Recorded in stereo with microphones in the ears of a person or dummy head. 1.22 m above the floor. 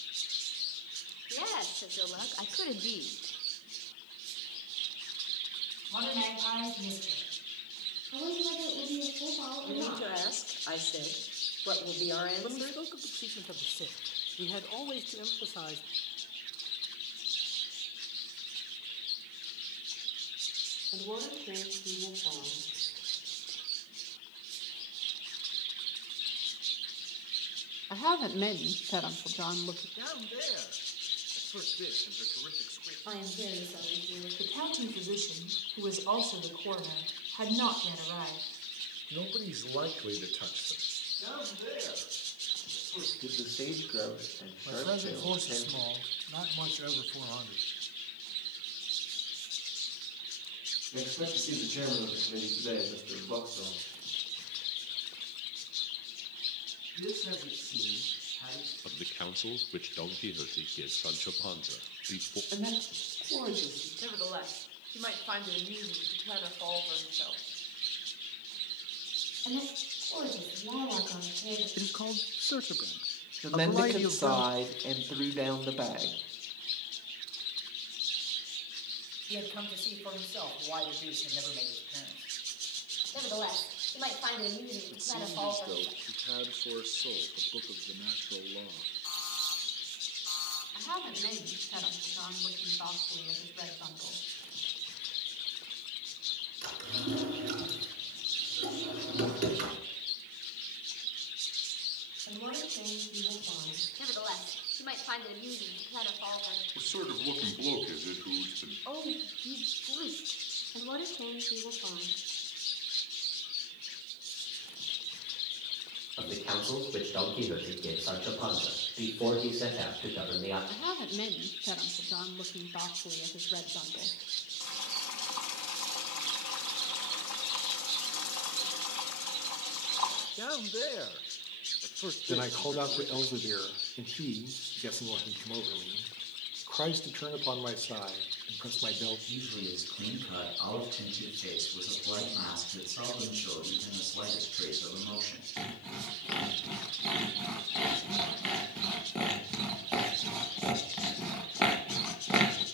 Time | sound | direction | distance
1.3 | a woman speaking | 50° left (ahead or behind) | 1.3 m
5.9 | a woman speaking | 40° right (ahead or behind) | 9.5 m
8.1 | a woman speaking | 25° right (ahead or behind) | 3 m
9.6 | a woman speaking | 65° left (ahead or behind) | 2 m
12.4 | a man speaking | 25° left (ahead or behind) | 0.7 m
20.9 | a woman speaking | 5° right (ahead or behind) | 3 m
27.9 | a woman speaking | 25° left (ahead or behind) | 0.7 m
30.0 | a man speaking | 65° left (ahead or behind) | 1.2 m
33.0 | a woman speaking | centre (ahead or behind) | 3.5 m
34.4 | a woman speaking | 75° right (ahead or behind) | 1.4 m
39.1 | a man speaking | 55° right (ahead or behind) | 1.0 m
41.2 | a man speaking | 20° right (ahead or behind) | 7.5 m
43.2 | a man speaking | 20° left (ahead or behind) | 2.5 m
44.6 | a man speaking | 75° right (ahead or behind) | 0.9 m
50.9 | a man speaking | 35° right (ahead or behind) | 8.5 m
57.0 | a man speaking | 50° right (ahead or behind) | 9 m
58.8 | a man speaking | 45° left (ahead or behind) | 0.5 m
62.5 | a woman speaking | 40° right (ahead or behind) | 2.5 m
64.0 | a woman speaking | 10° right (ahead or behind) | 2.5 m
69.5 | a woman speaking | 25° right (ahead or behind) | 7.5 m
71.8 | a man speaking | 55° left (ahead or behind) | 0.5 m
73.4 | a woman speaking | centre (ahead or behind) | 1.5 m
79.3 | a man speaking | 5° left (ahead or behind) | 4.5 m
83.1 | a woman speaking | 25° left (ahead or behind) | 4.5 m
84.9 | a man speaking | 45° right (ahead or behind) | 0.6 m
89.0 | a doorbell | 65° left (ahead or behind) | 3.5 m
90.7 | a woman speaking | 80° left | 3.5 m
96.6 | a drawer | 40° right (ahead or behind) | 4 m
102.3 | a woman speaking | 55° right (ahead or behind) | 6.5 m
104.0 | a woman speaking | 85° left | 2 m
106.8 | a man speaking | 45° right (ahead or behind) | 1.9 m
108.8 | a woman speaking | 5° left (ahead or behind) | 1.8 m
110.7 | a woman speaking | 90° left | 2 m
116.2 | a man speaking | centre (ahead or behind) | 5.5 m
120.7 | a woman speaking | 35° left (ahead or behind) | 1.2 m
124.6 | boiling | 80° left | 2.5 m
130.4 | a man speaking | 20° left (ahead or behind) | 0.5 m
132.3 | a man speaking | 15° left (ahead or behind) | 1.2 m
139.3 | a man speaking | 55° right (ahead or behind) | 8 m
145.6 | sawing | 10° left (ahead or behind) | 2 m